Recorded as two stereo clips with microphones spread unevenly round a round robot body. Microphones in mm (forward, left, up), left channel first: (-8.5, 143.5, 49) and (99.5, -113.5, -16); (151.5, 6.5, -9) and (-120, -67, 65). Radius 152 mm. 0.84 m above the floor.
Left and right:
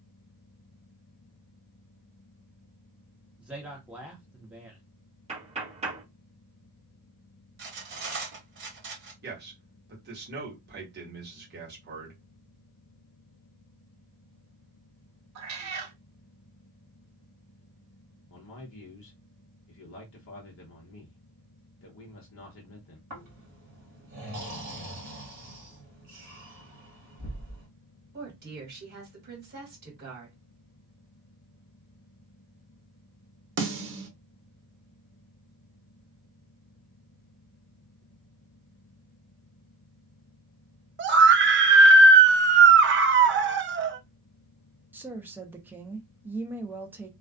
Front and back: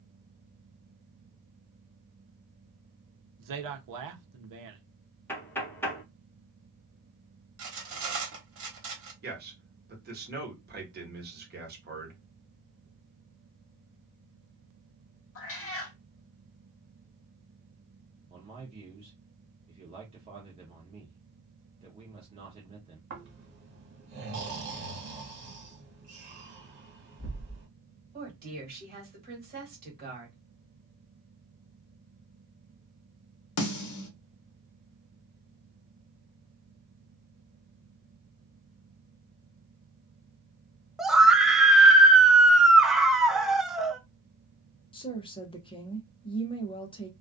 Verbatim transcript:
Zadok laughed and vanished. Yes, but this note, piped in Missus Gaspard. On my views, if you like to father them on me, that we must not admit them. Poor dear, she has the princess to guard. Sir, said the king, ye may well take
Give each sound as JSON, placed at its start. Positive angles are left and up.
{"t": 3.4, "sound": "a man speaking", "azimuth_deg": -145, "distance_m": 0.7}
{"t": 5.3, "sound": "knocking", "azimuth_deg": -40, "distance_m": 0.8}
{"t": 7.6, "sound": "cutlery clinking", "azimuth_deg": -120, "distance_m": 1.1}
{"t": 9.2, "sound": "a man speaking", "azimuth_deg": -105, "distance_m": 1.2}
{"t": 15.3, "sound": "a cat meowing", "azimuth_deg": -30, "distance_m": 0.8}
{"t": 18.3, "sound": "a man speaking", "azimuth_deg": 120, "distance_m": 0.7}
{"t": 23.1, "sound": "snoring", "azimuth_deg": -110, "distance_m": 1.5}
{"t": 28.1, "sound": "a woman speaking", "azimuth_deg": -100, "distance_m": 1.6}
{"t": 33.6, "sound": "a snare drum", "azimuth_deg": -15, "distance_m": 0.9}
{"t": 41.0, "sound": "a scream", "azimuth_deg": -65, "distance_m": 0.5}
{"t": 44.9, "sound": "a woman speaking", "azimuth_deg": -10, "distance_m": 0.6}